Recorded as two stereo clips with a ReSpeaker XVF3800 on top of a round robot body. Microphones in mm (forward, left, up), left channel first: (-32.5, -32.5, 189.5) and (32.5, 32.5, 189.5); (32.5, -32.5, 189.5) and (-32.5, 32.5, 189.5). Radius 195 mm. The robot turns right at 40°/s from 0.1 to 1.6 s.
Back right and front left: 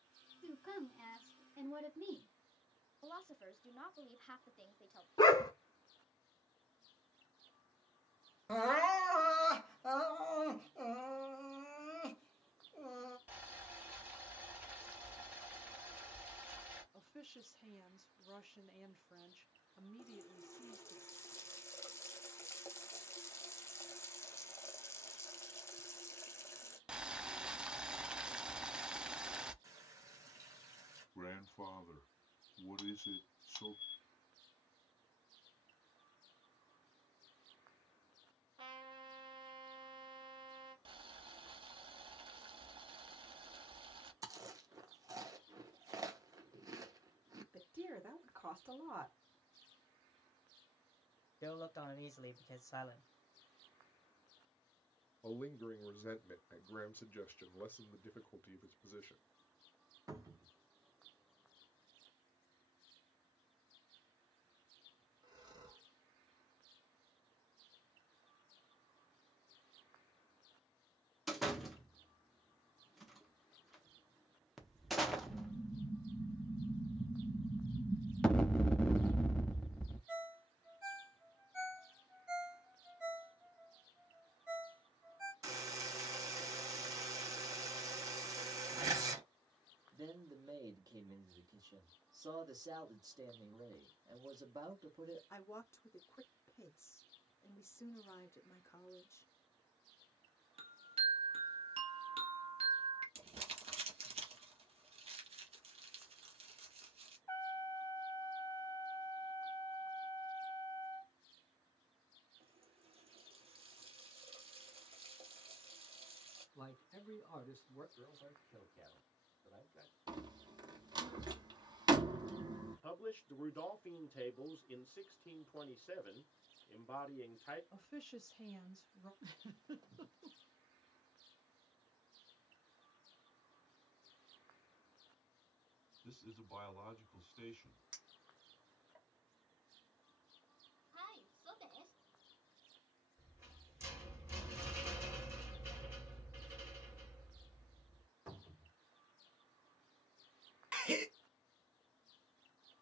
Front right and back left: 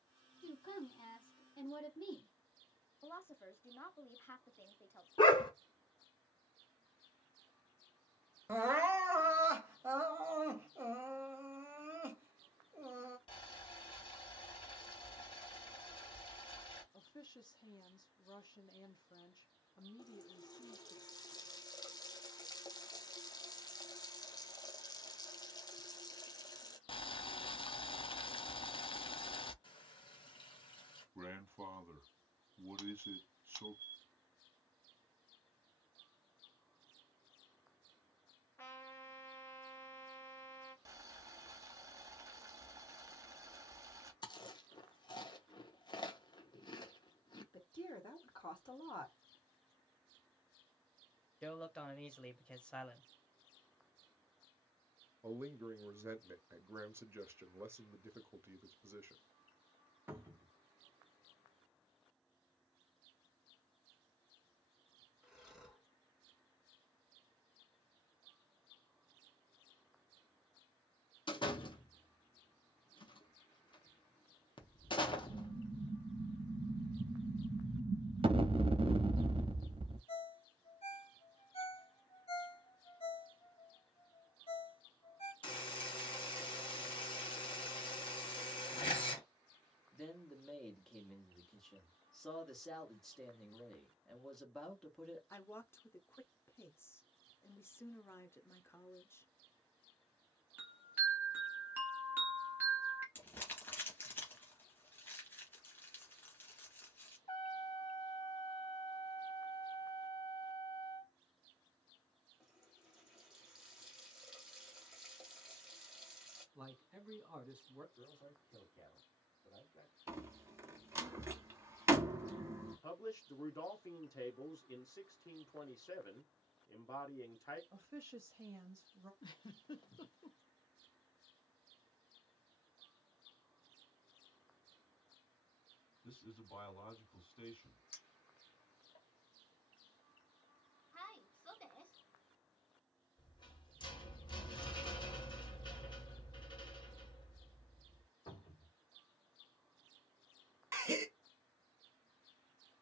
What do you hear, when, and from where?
0.4 s a woman speaking: 60° right, 1.3 m; by 2.3 s 15° right, 1.3 m
3.0 s a woman speaking: 65° right, 0.9 m
5.2 s a dog barking: 85° right, 0.8 m
8.5 s crying: 145° left, 1.2 m
13.3 s boiling: 25° right, 1.9 m
16.9 s a woman speaking: 40° right, 1.0 m
20.0 s a running tap: 80° right, 0.7 m
26.9 s boiling: 35° right, 0.5 m
29.6 s a running tap: 15° right, 1.6 m
31.1 s a man speaking: 175° right, 1.0 m
32.8 s a squeak: 175° right, 0.5 m
38.6 s a trumpet: 20° left, 1.0 m
40.9 s boiling: 75° left, 0.7 m
44.2 s chewing: 5° right, 0.7 m
47.5 s a woman speaking: 20° right, 1.6 m
51.4 s a man speaking: 120° right, 1.0 m
55.2 s a man speaking: 175° left, 0.8 m
60.1 s a cupboard door: 75° left, 1.0 m
65.2 s breathing: 55° left, 1.6 m
71.3 s a door slam: 45° right, 1.1 m
75.3 s an explosion: 145° left, 0.8 m
80.1 s a ringtone: 40° right, 1.7 m
85.4 s a buzzer: 15° right, 1.5 m
89.9 s a man speaking: 40° left, 1.5 m
95.3 s a woman speaking: 95° right, 0.9 m
100.6 s a chime: 65° left, 0.7 m
103.2 s crumpling: 25° left, 0.8 m
107.3 s a trumpet: 65° right, 1.2 m
112.4 s a running tap: 50° left, 1.4 m
116.5 s a man speaking: 165° right, 1.3 m
118.0 s a man speaking: 45° right, 2 m
120.1 s a door slam: 75° left, 0.8 m
122.8 s a man speaking: 75° right, 0.9 m
127.7 s a woman speaking: 150° left, 1.1 m
129.2 s a giggle: 5° right, 0.5 m
136.0 s a man speaking: 40° right, 2 m
137.9 s a clink: 35° right, 1.8 m
140.9 s a woman speaking: 30° left, 1.6 m
143.2 s a rattle: 15° right, 1.6 m
148.3 s a cupboard door: 40° right, 1.9 m
150.7 s a gasp: 110° left, 1.3 m